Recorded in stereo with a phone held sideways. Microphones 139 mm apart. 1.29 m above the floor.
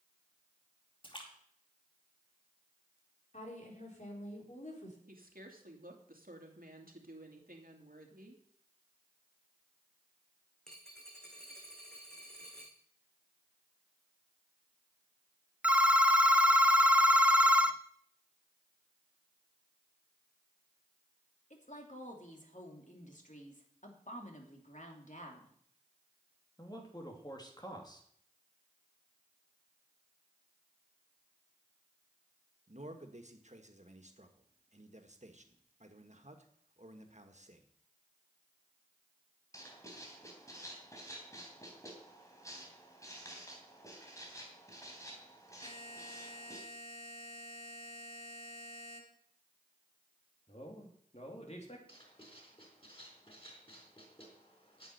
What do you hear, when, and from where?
1.0 s a splash: 35° left (ahead or behind), 2.5 m
3.3 s a woman speaking: 55° left (ahead or behind), 4.5 m
5.1 s a woman speaking: 80° right, 2.5 m
10.7 s a dropped coin: 5° left (ahead or behind), 3 m
15.6 s a phone ringing: 10° right (ahead or behind), 0.8 m
21.5 s a woman speaking: 60° left (ahead or behind), 2.5 m
26.6 s a man speaking: 30° left (ahead or behind), 3 m
32.7 s a man speaking: 50° right (ahead or behind), 1.6 m
39.5 s writing: 20° left (ahead or behind), 3.5 m
45.6 s a buzzer: 50° left (ahead or behind), 2.5 m
50.5 s a man speaking: 50° left (ahead or behind), 3 m
51.9 s writing: 40° left (ahead or behind), 3.5 m